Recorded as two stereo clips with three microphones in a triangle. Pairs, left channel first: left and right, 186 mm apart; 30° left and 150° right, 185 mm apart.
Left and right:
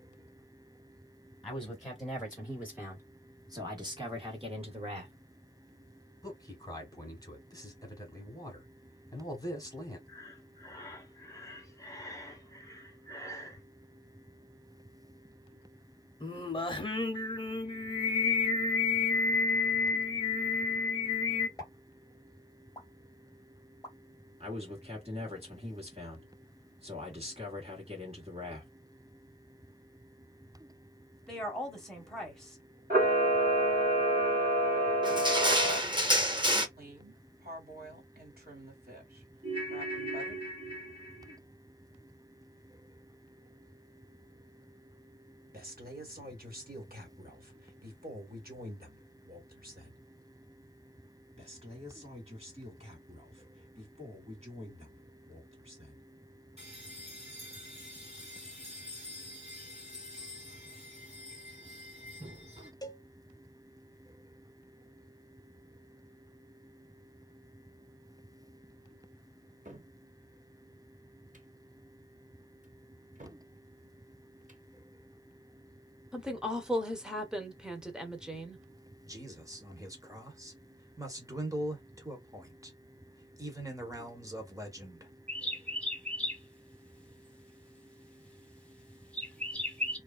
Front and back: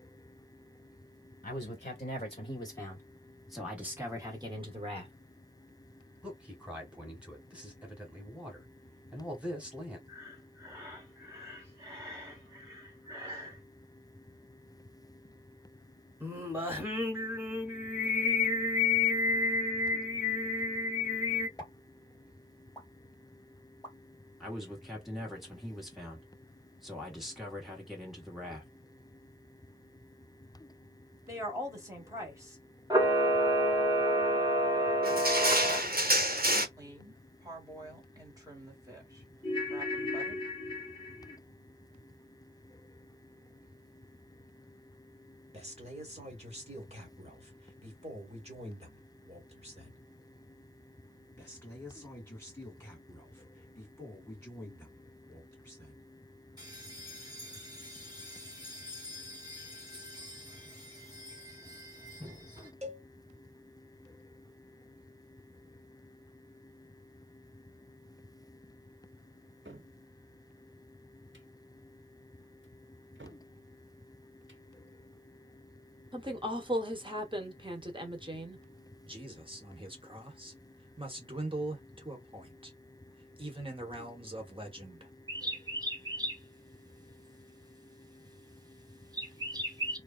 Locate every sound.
1.4 s a man speaking: 5° left, 1.7 m; by 5.1 s 120° right, 1.6 m
6.2 s a man speaking: 135° left, 1.4 m
10.1 s breathing: 150° left, 1.1 m
16.2 s singing: 140° left, 0.9 m
21.6 s a pop: 55° left, 1.1 m
24.4 s a man speaking: 60° right, 1.6 m
31.3 s a woman speaking: 175° left, 1.2 m
32.9 s a camera shutter: 85° right, 1.7 m
35.0 s crushing: 150° right, 0.8 m
36.8 s a woman speaking: 80° right, 1.6 m
39.4 s a ringtone: 30° right, 1.2 m
45.5 s a man speaking: 105° right, 1.5 m
51.4 s a man speaking: 50° right, 1.9 m
56.6 s a bell: 100° right, 1.5 m
62.8 s a cowbell: 160° left, 0.7 m
69.7 s a cupboard door: 140° right, 0.7 m
76.1 s a woman speaking: 175° right, 0.8 m
79.0 s a man speaking: 145° right, 1.1 m
85.3 s a bird: 170° left, 0.7 m